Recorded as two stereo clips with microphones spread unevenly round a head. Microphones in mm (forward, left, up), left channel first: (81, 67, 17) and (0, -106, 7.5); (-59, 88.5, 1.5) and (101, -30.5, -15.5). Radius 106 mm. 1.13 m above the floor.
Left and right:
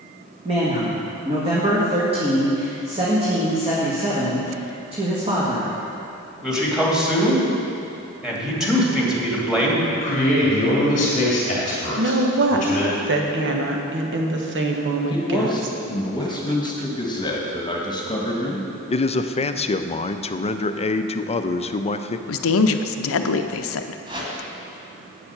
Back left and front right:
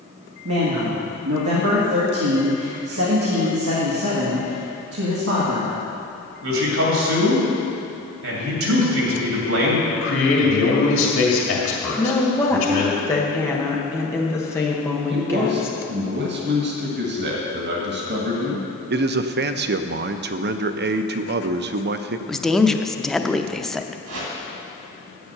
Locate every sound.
0.5 s a man speaking: 55° right, 1.7 m
6.4 s a man speaking: 30° right, 2.5 m
9.9 s a man speaking: 125° left, 2.5 m
12.0 s a woman speaking: 135° right, 1.1 m
15.1 s a man speaking: 5° right, 1.4 m
18.9 s a man speaking: 5° left, 0.5 m
22.3 s a woman speaking: 55° left, 0.6 m
24.1 s a whoosh: 50° right, 2 m